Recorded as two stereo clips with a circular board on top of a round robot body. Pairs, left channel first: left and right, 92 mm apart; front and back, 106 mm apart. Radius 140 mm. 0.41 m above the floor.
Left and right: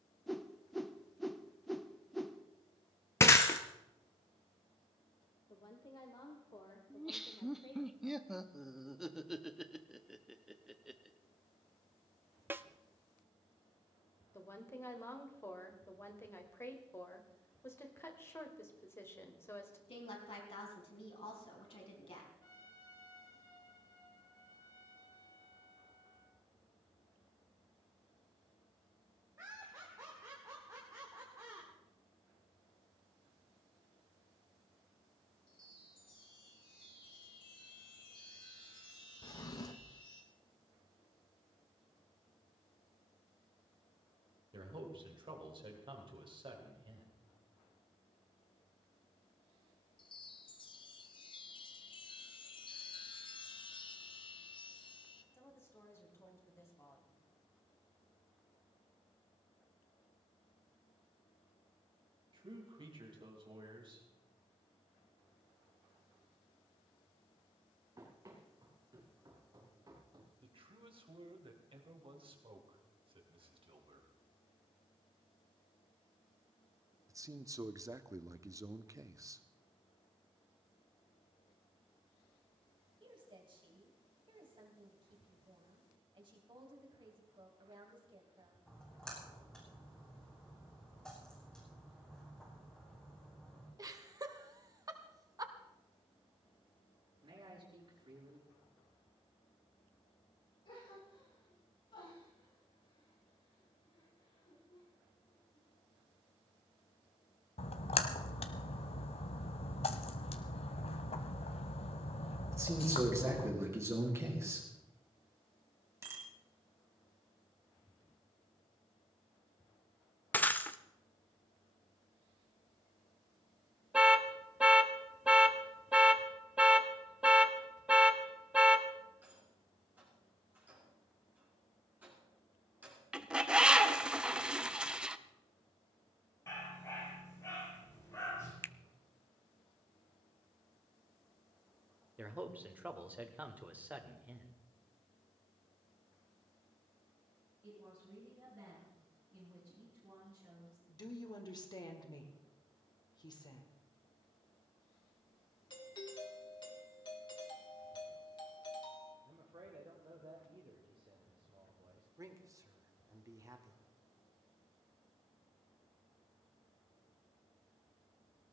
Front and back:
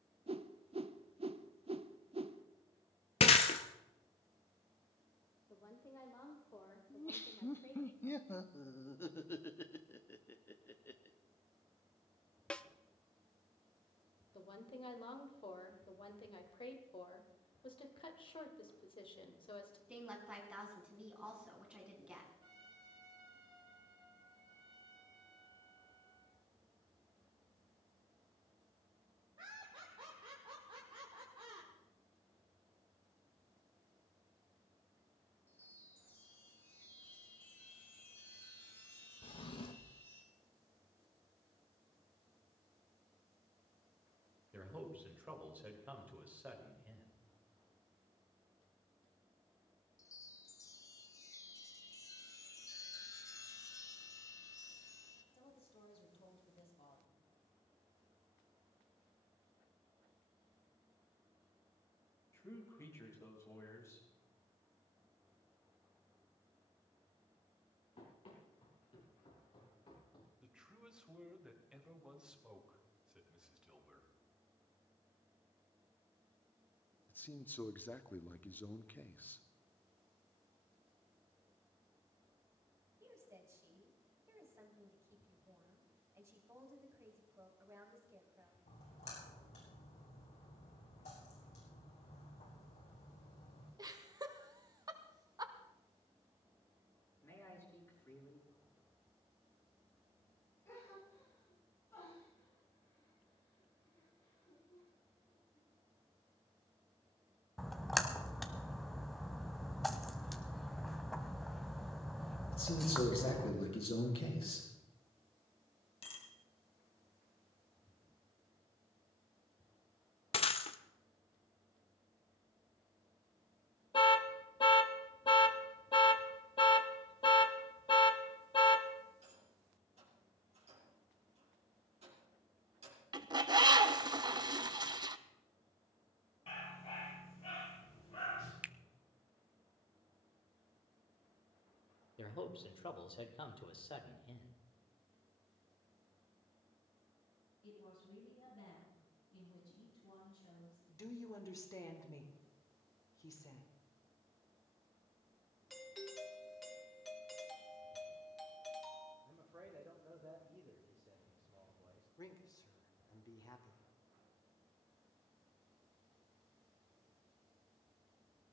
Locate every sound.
0.3 s a whoosh: straight behind, 0.8 m
3.2 s breaking glass: 30° left, 0.6 m
5.5 s a woman speaking: 60° left, 1.7 m
6.9 s laughter: 10° right, 1.3 m
12.5 s a snare drum: 65° right, 0.8 m
14.3 s a woman speaking: 30° left, 2.5 m
19.9 s a woman speaking: 100° left, 4.5 m
22.4 s a trumpet: 130° left, 7.5 m
29.4 s laughter: 140° right, 2 m
35.5 s a chime: 70° left, 4 m
39.2 s a drawer: 40° left, 0.7 m
44.5 s a man speaking: 105° right, 2.5 m
50.0 s a chime: 60° left, 0.9 m
55.3 s a woman speaking: 30° left, 3.5 m
62.3 s a man speaking: 60° right, 3.5 m
68.0 s running footsteps: 35° right, 5 m; by 70.3 s 45° right, 6.5 m
70.4 s a man speaking: 100° right, 2.5 m
77.1 s a man speaking: 65° right, 1.0 m
83.0 s a woman speaking: 115° right, 3.5 m
88.7 s a splash: 10° left, 6 m
93.8 s laughter: 130° right, 1.9 m
97.2 s a man speaking: 65° right, 5.5 m
100.7 s a gasp: 65° left, 9.5 m
107.6 s a splash: 90° left, 0.8 m
112.5 s a man speaking: 30° right, 4.5 m
116.0 s a bicycle bell: 30° right, 3 m
120.3 s breaking glass: 20° left, 0.8 m
123.9 s an alarm: 15° right, 1.3 m
129.2 s a rattle: 160° right, 4 m
133.1 s a bird: 165° right, 0.8 m
136.5 s a dog barking: 35° left, 5 m
138.6 s a finger snap: 120° left, 0.5 m
142.2 s a man speaking: 20° right, 2.0 m
147.6 s a woman speaking: 20° right, 6.5 m
150.9 s a woman speaking: 55° left, 2 m
155.7 s a doorbell: 90° left, 3 m
159.2 s a man speaking: 115° right, 2.5 m
162.2 s a man speaking: 45° right, 2.0 m